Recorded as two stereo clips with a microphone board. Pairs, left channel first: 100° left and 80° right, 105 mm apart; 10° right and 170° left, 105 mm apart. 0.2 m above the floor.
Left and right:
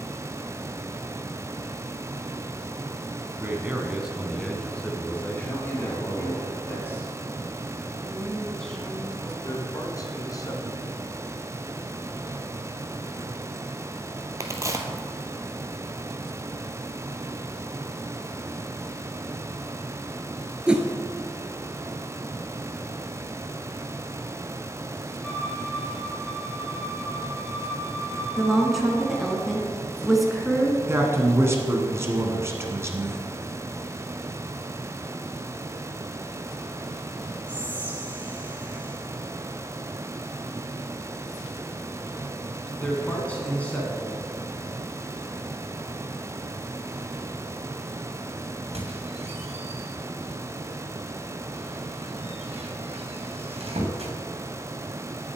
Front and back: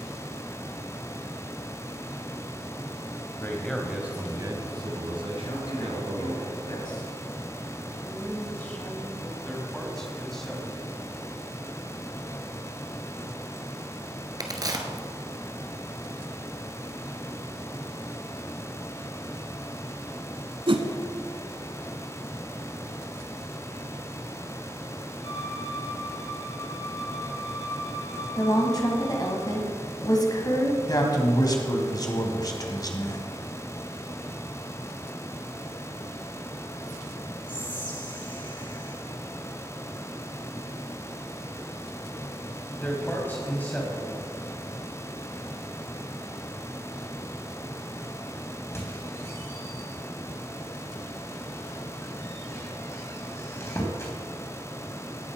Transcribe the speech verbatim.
Great areas on the edge of civilization. Their parts in seven. The long trunk of the elephant was curved. The captain whispered his orders to his men. Their parts in seven.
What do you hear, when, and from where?
3.4 s a man speaking: 40° right, 1.1 m; by 6.4 s 165° left, 3 m
5.4 s a man speaking: 30° left, 4 m
8.0 s a woman speaking: 30° left, 1.5 m
9.4 s a man speaking: 70° left, 1.6 m
14.4 s a crack: 140° right, 1.1 m
20.7 s a whoosh: 160° right, 0.8 m
25.2 s a violin: 20° left, 3.5 m
28.4 s a woman speaking: 10° left, 1.6 m
30.9 s a man speaking: 35° right, 1.5 m
37.5 s whispering: 45° right, 3.5 m
42.8 s a man speaking: 40° left, 1.3 m
48.7 s a squeak: 75° right, 3 m